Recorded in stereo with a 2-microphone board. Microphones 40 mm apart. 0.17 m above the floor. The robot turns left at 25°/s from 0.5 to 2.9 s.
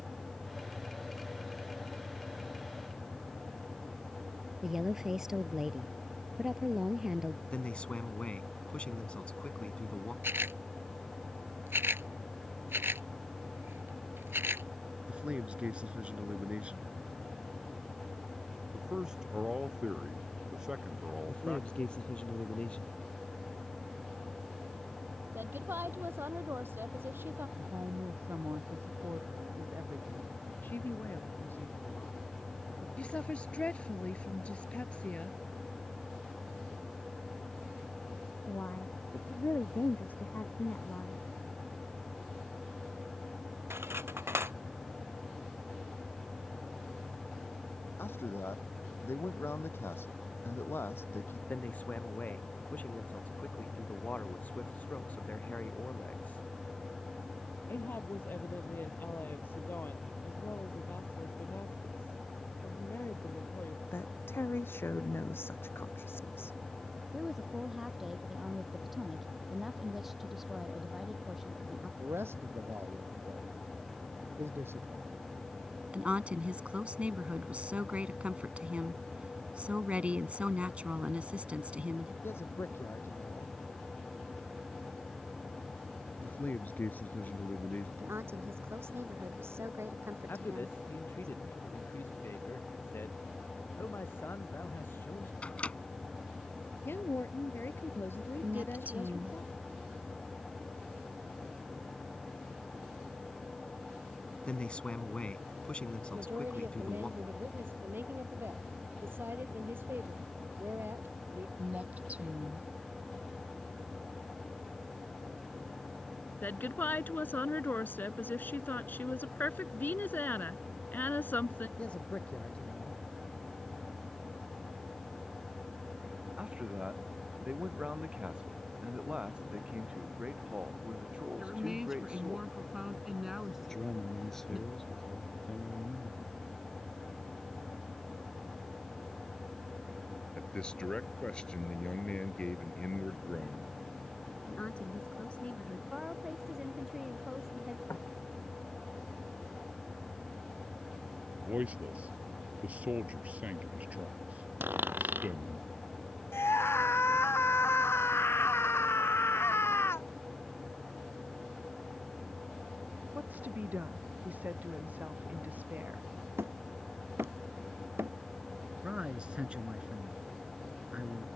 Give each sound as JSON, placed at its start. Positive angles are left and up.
{"t": 4.6, "sound": "a woman speaking", "side_deg": -10}
{"t": 7.5, "sound": "a man speaking", "side_deg": 30}
{"t": 10.2, "sound": "a camera shutter", "side_deg": -70}
{"t": 15.1, "sound": "a man speaking", "side_deg": -30}
{"t": 18.7, "sound": "a man speaking", "side_deg": -15}
{"t": 21.3, "sound": "a man speaking", "side_deg": 25}
{"t": 25.4, "sound": "a woman speaking", "side_deg": -65}
{"t": 27.6, "sound": "a woman speaking", "side_deg": -75}
{"t": 30.6, "sound": "a woman speaking", "side_deg": 55}
{"t": 33.0, "sound": "a woman speaking", "side_deg": 30}
{"t": 38.5, "sound": "a woman speaking", "side_deg": 45}
{"t": 43.7, "sound": "cutlery clinking", "side_deg": -80}
{"t": 48.0, "sound": "a man speaking", "side_deg": 70}
{"t": 51.5, "sound": "a man speaking", "side_deg": 40}
{"t": 57.7, "sound": "a woman speaking", "side_deg": 55}
{"t": 63.9, "sound": "a woman speaking", "side_deg": 65}
{"t": 67.1, "sound": "a woman speaking", "side_deg": -5}
{"t": 72.0, "sound": "a man speaking", "side_deg": -80}
{"t": 75.9, "sound": "a woman speaking", "side_deg": -30}
{"t": 82.2, "sound": "a man speaking", "side_deg": 80}
{"t": 86.2, "sound": "a man speaking", "side_deg": 45}
{"t": 88.0, "sound": "a woman speaking", "side_deg": -80}
{"t": 90.3, "sound": "a man speaking", "side_deg": 65}
{"t": 95.4, "sound": "a microwave", "side_deg": 30}
{"t": 96.8, "sound": "a woman speaking", "side_deg": 65}
{"t": 98.4, "sound": "a woman speaking", "side_deg": -45}
{"t": 104.5, "sound": "a man speaking", "side_deg": 30}
{"t": 106.1, "sound": "a woman speaking", "side_deg": -65}
{"t": 111.6, "sound": "a woman speaking", "side_deg": -40}
{"t": 116.4, "sound": "a woman speaking", "side_deg": 50}
{"t": 121.8, "sound": "a man speaking", "side_deg": 30}
{"t": 126.4, "sound": "a man speaking", "side_deg": -30}
{"t": 131.4, "sound": "a woman speaking", "side_deg": -15}
{"t": 133.6, "sound": "a man speaking", "side_deg": 10}
{"t": 140.3, "sound": "a man speaking", "side_deg": 25}
{"t": 144.5, "sound": "a woman speaking", "side_deg": 30}
{"t": 145.9, "sound": "a woman speaking", "side_deg": -10}
{"t": 147.9, "sound": "knocking", "side_deg": 80}
{"t": 151.4, "sound": "a man speaking", "side_deg": -35}
{"t": 154.6, "sound": "a dropped coin", "side_deg": -60}
{"t": 156.3, "sound": "a scream", "side_deg": 75}
{"t": 163.2, "sound": "a woman speaking", "side_deg": -45}
{"t": 166.4, "sound": "hammering", "side_deg": -75}
{"t": 168.8, "sound": "a man speaking", "side_deg": -25}